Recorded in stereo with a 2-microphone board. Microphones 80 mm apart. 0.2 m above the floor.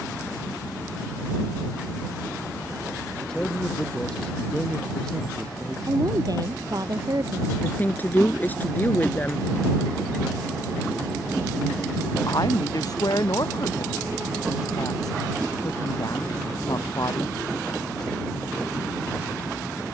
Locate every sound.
3.2 s a man speaking: 10° left (ahead or behind)
5.9 s a woman speaking: 55° right (ahead or behind)
7.6 s a woman speaking: 25° left (ahead or behind)
12.3 s a woman speaking: 55° left (ahead or behind)